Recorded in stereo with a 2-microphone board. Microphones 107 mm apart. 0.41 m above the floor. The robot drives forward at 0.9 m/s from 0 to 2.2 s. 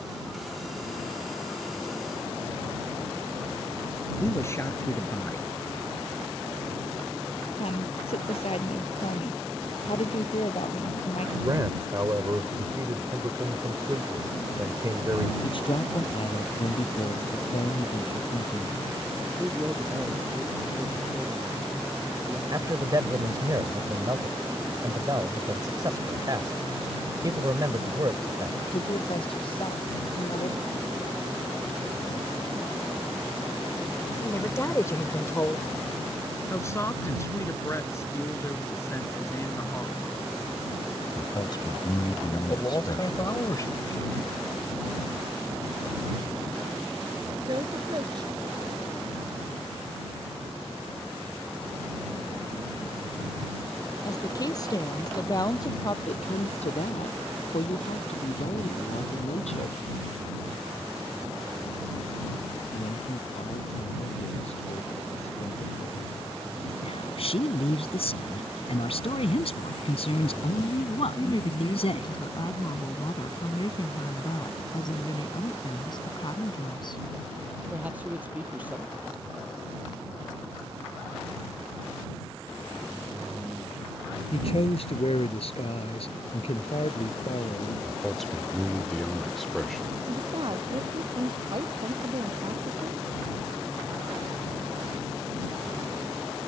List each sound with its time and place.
4.2 s a man speaking: 25° left (ahead or behind)
7.6 s a woman speaking: 65° left (ahead or behind)
11.4 s a man speaking: 35° right (ahead or behind)
15.4 s a man speaking: 55° left (ahead or behind)
19.3 s a man speaking: 15° right (ahead or behind)
22.5 s a man speaking: 40° right (ahead or behind)
28.7 s a woman speaking: 55° left (ahead or behind)
34.2 s a woman speaking: 25° left (ahead or behind)
36.5 s a woman speaking: 25° left (ahead or behind)
41.2 s a man speaking: 45° left (ahead or behind)
42.5 s a man speaking: 35° left (ahead or behind)
47.5 s a woman speaking: 40° right (ahead or behind)
54.0 s a woman speaking: 35° left (ahead or behind)
56.1 s a woman speaking: 75° left (ahead or behind)
62.7 s a man speaking: 75° left (ahead or behind)
66.8 s a man speaking: 65° left (ahead or behind)
71.2 s a woman speaking: 45° left (ahead or behind)
77.7 s a man speaking: 15° right (ahead or behind)
84.3 s a man speaking: 65° left (ahead or behind)
87.8 s a man speaking: centre (ahead or behind)
90.1 s a woman speaking: 45° right (ahead or behind)